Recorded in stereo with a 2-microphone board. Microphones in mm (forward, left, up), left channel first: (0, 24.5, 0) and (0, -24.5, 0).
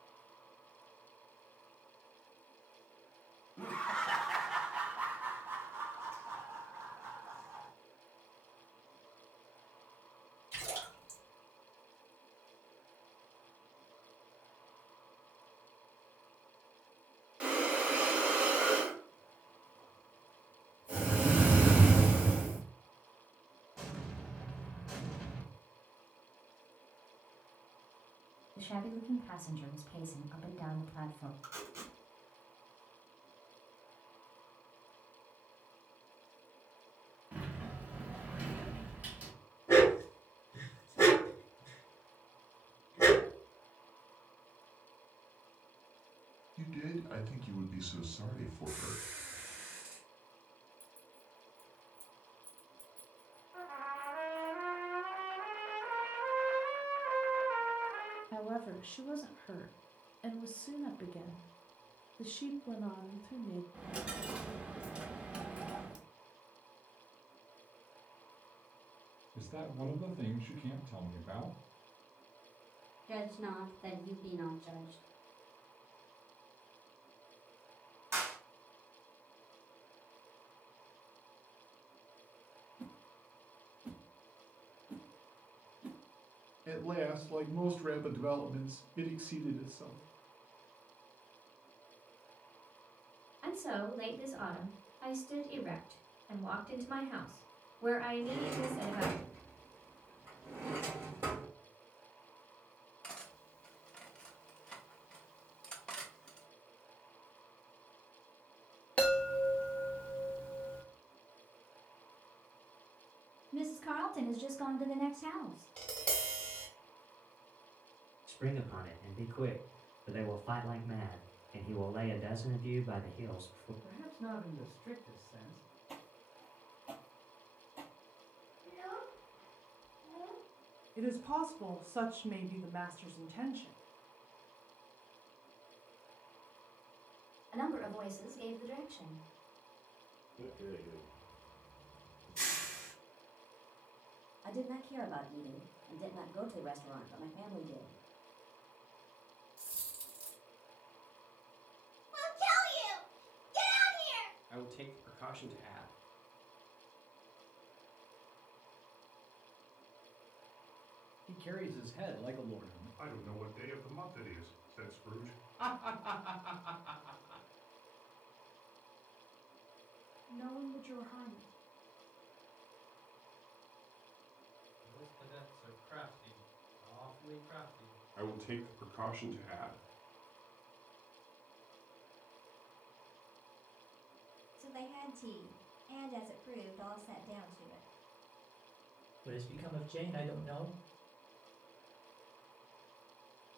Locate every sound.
3.6 s laughter: 30° left (ahead or behind), 0.8 m; by 7.7 s 65° right (ahead or behind), 2 m
10.5 s a splash: 60° right (ahead or behind), 2.0 m
17.4 s breathing: 25° right (ahead or behind), 1.0 m
23.8 s an explosion: 5° left (ahead or behind), 1.6 m
28.6 s a woman speaking: 35° left (ahead or behind), 0.7 m
31.4 s tape being pulled: 80° right, 1.5 m
37.3 s a sliding door: 30° right (ahead or behind), 0.9 m
39.7 s a dog barking: 65° left (ahead or behind), 1.1 m
46.6 s a man speaking: 15° right (ahead or behind), 1.2 m
48.7 s a squeak: 30° right (ahead or behind), 2.5 m
50.8 s keys jangling: 50° right (ahead or behind), 1.0 m
53.5 s a trumpet: 20° right (ahead or behind), 1.2 m
58.3 s a woman speaking: 25° left (ahead or behind), 0.5 m
63.7 s a dropped coin: 25° right (ahead or behind), 0.6 m
69.3 s a man speaking: 30° right (ahead or behind), 0.7 m
73.1 s a woman speaking: 30° right (ahead or behind), 2 m
78.1 s a clap: 65° right (ahead or behind), 2 m
82.8 s a whoosh: 25° right (ahead or behind), 0.5 m
86.7 s a man speaking: 30° right (ahead or behind), 0.7 m
93.4 s a woman speaking: 40° right (ahead or behind), 2.5 m
98.2 s a drawer: 50° right (ahead or behind), 2 m
103.0 s cutlery clinking: 20° left (ahead or behind), 0.8 m
109.0 s a chime: 25° left (ahead or behind), 0.9 m
113.5 s a woman speaking: centre (ahead or behind), 0.7 m
115.8 s tapping: 25° left (ahead or behind), 1.2 m
118.3 s a man speaking: 50° right (ahead or behind), 1.6 m
123.8 s a man speaking: 35° right (ahead or behind), 1.8 m
125.9 s footsteps: 5° left (ahead or behind), 0.9 m; by 127.9 s 45° right (ahead or behind), 1.3 m
128.7 s a child speaking: 25° right (ahead or behind), 2.0 m
131.0 s a woman speaking: 50° right (ahead or behind), 0.8 m
137.5 s a woman speaking: 40° right (ahead or behind), 2.5 m
140.4 s a rattle: 20° left (ahead or behind), 1.2 m
144.4 s a woman speaking: 60° right (ahead or behind), 1.0 m
149.6 s a dropped coin: 25° left (ahead or behind), 1.0 m
152.1 s a shout: 55° left (ahead or behind), 1.1 m
154.5 s a man speaking: 10° right (ahead or behind), 1.2 m
161.3 s a man speaking: 30° right (ahead or behind), 0.7 m
163.0 s a man speaking: 55° right (ahead or behind), 2.5 m
165.6 s laughter: 25° right (ahead or behind), 1.4 m
170.3 s a woman speaking: 50° right (ahead or behind), 1.6 m
174.8 s a man speaking: 40° right (ahead or behind), 2.5 m
178.2 s a man speaking: 50° right (ahead or behind), 0.7 m
184.6 s a woman speaking: 60° right (ahead or behind), 1.0 m
189.2 s a man speaking: 5° right (ahead or behind), 0.8 m